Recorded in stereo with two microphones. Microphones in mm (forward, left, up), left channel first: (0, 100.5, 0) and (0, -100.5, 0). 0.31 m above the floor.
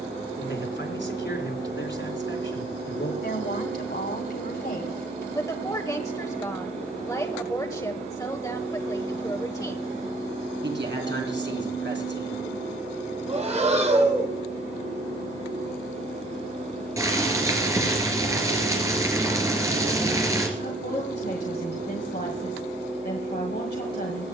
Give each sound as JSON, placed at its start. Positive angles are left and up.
{"t": 0.4, "sound": "a man speaking", "side_deg": 70, "distance_m": 3.5}
{"t": 3.2, "sound": "a woman speaking", "side_deg": 55, "distance_m": 2.5}
{"t": 5.3, "sound": "a woman speaking", "side_deg": 15, "distance_m": 1.0}
{"t": 10.6, "sound": "a man speaking", "side_deg": -65, "distance_m": 3.5}
{"t": 13.3, "sound": "breathing", "side_deg": -35, "distance_m": 2.0}
{"t": 17.0, "sound": "boiling", "side_deg": -15, "distance_m": 3.5}
{"t": 20.6, "sound": "a woman speaking", "side_deg": 50, "distance_m": 1.6}